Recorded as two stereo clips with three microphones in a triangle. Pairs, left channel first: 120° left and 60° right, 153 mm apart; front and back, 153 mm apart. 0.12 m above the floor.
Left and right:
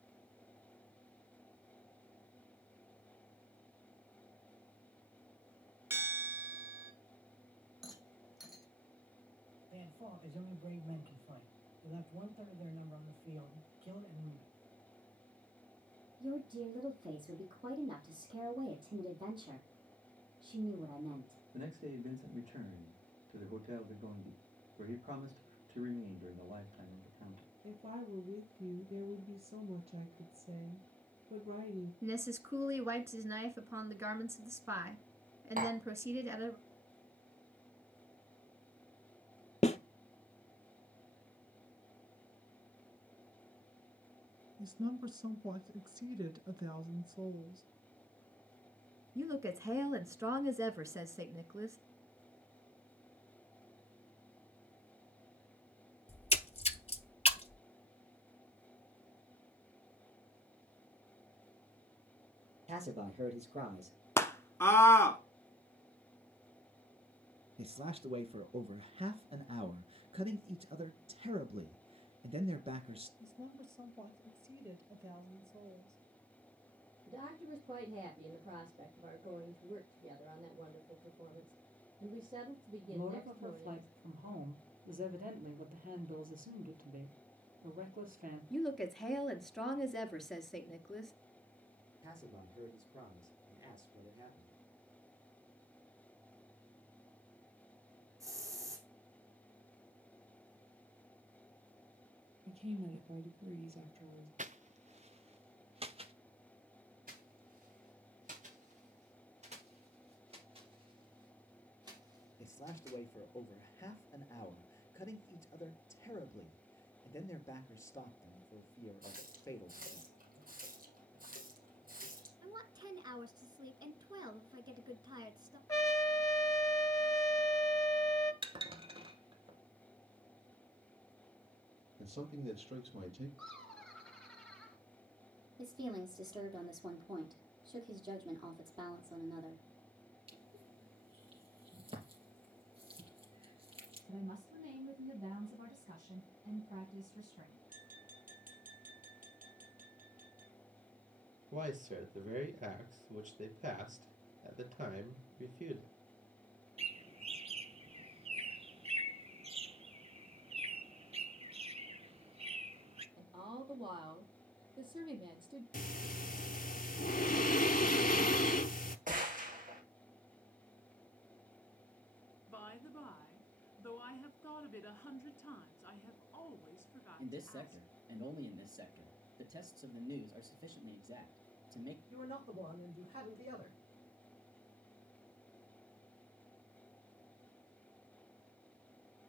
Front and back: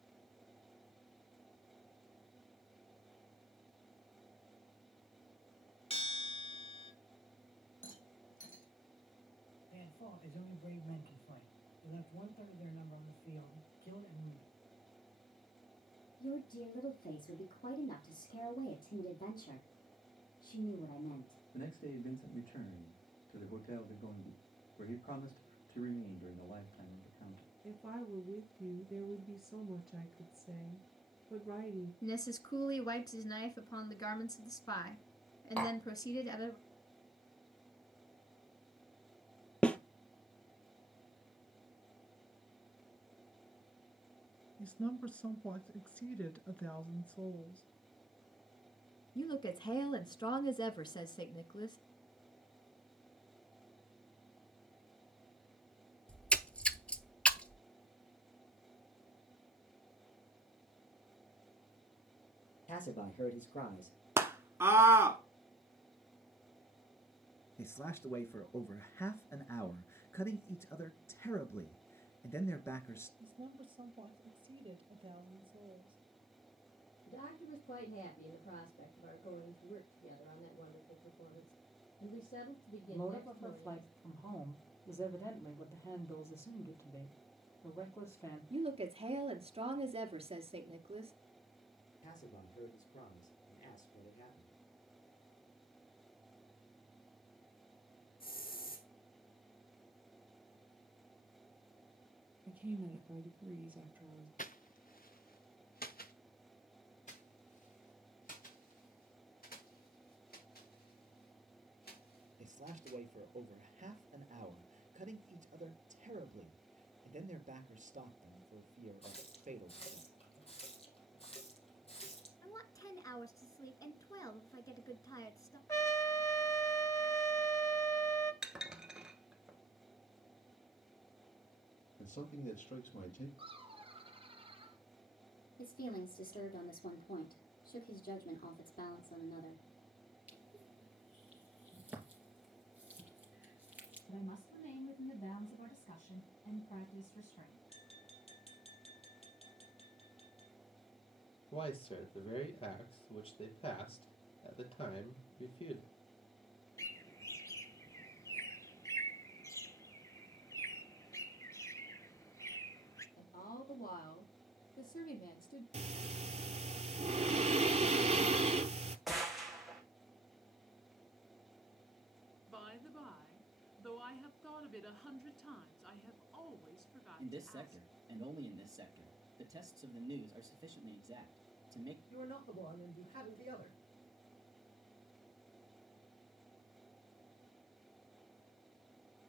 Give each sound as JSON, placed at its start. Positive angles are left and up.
{"t": 5.9, "sound": "a bell", "azimuth_deg": 5, "distance_m": 1.3}
{"t": 7.8, "sound": "a rattle", "azimuth_deg": 30, "distance_m": 2.0}
{"t": 9.7, "sound": "a man speaking", "azimuth_deg": -5, "distance_m": 7.0}
{"t": 16.2, "sound": "a woman speaking", "azimuth_deg": -5, "distance_m": 4.0}
{"t": 21.5, "sound": "a man speaking", "azimuth_deg": -25, "distance_m": 5.0}
{"t": 27.6, "sound": "a woman speaking", "azimuth_deg": -90, "distance_m": 1.9}
{"t": 32.0, "sound": "a woman speaking", "azimuth_deg": -15, "distance_m": 1.6}
{"t": 35.6, "sound": "tapping", "azimuth_deg": -80, "distance_m": 4.0}
{"t": 39.6, "sound": "a snare drum", "azimuth_deg": 85, "distance_m": 0.6}
{"t": 44.6, "sound": "a woman speaking", "azimuth_deg": -75, "distance_m": 1.2}
{"t": 49.1, "sound": "a woman speaking", "azimuth_deg": -10, "distance_m": 1.2}
{"t": 56.1, "sound": "a splash", "azimuth_deg": 80, "distance_m": 0.6}
{"t": 62.7, "sound": "a man speaking", "azimuth_deg": -25, "distance_m": 3.5}
{"t": 64.2, "sound": "a scream", "azimuth_deg": 150, "distance_m": 1.1}
{"t": 67.6, "sound": "a man speaking", "azimuth_deg": -65, "distance_m": 1.3}
{"t": 73.2, "sound": "a woman speaking", "azimuth_deg": -130, "distance_m": 2.5}
{"t": 77.1, "sound": "a woman speaking", "azimuth_deg": -15, "distance_m": 5.5}
{"t": 82.9, "sound": "a woman speaking", "azimuth_deg": -70, "distance_m": 3.5}
{"t": 88.5, "sound": "a woman speaking", "azimuth_deg": -150, "distance_m": 2.5}
{"t": 92.0, "sound": "a man speaking", "azimuth_deg": 5, "distance_m": 3.0}
{"t": 98.2, "sound": "a hiss", "azimuth_deg": 10, "distance_m": 3.0}
{"t": 102.5, "sound": "a woman speaking", "azimuth_deg": -100, "distance_m": 2.5}
{"t": 104.4, "sound": "footsteps", "azimuth_deg": -25, "distance_m": 0.6}
{"t": 107.1, "sound": "footsteps", "azimuth_deg": -35, "distance_m": 4.0}
{"t": 112.4, "sound": "a man speaking", "azimuth_deg": -170, "distance_m": 1.9}
{"t": 119.0, "sound": "a running tap", "azimuth_deg": -45, "distance_m": 3.0}
{"t": 122.4, "sound": "a woman speaking", "azimuth_deg": -40, "distance_m": 1.4}
{"t": 125.7, "sound": "a trumpet", "azimuth_deg": 60, "distance_m": 1.2}
{"t": 128.4, "sound": "dishes clattering", "azimuth_deg": -100, "distance_m": 0.9}
{"t": 132.0, "sound": "a man speaking", "azimuth_deg": -20, "distance_m": 3.5}
{"t": 133.4, "sound": "laughter", "azimuth_deg": -155, "distance_m": 2.0}
{"t": 135.6, "sound": "a woman speaking", "azimuth_deg": 0, "distance_m": 4.0}
{"t": 140.3, "sound": "crushing", "azimuth_deg": -105, "distance_m": 2.5}
{"t": 144.1, "sound": "a woman speaking", "azimuth_deg": -30, "distance_m": 5.0}
{"t": 147.7, "sound": "tapping", "azimuth_deg": -45, "distance_m": 4.0}
{"t": 151.5, "sound": "a man speaking", "azimuth_deg": -45, "distance_m": 3.0}
{"t": 156.8, "sound": "a bird", "azimuth_deg": -60, "distance_m": 0.5}
{"t": 163.2, "sound": "a woman speaking", "azimuth_deg": -5, "distance_m": 3.0}
{"t": 165.7, "sound": "breathing", "azimuth_deg": 140, "distance_m": 0.8}
{"t": 169.1, "sound": "a gunshot", "azimuth_deg": -90, "distance_m": 2.5}
{"t": 172.5, "sound": "a woman speaking", "azimuth_deg": 85, "distance_m": 1.2}
{"t": 177.2, "sound": "a man speaking", "azimuth_deg": -120, "distance_m": 2.5}
{"t": 182.1, "sound": "a man speaking", "azimuth_deg": -10, "distance_m": 7.0}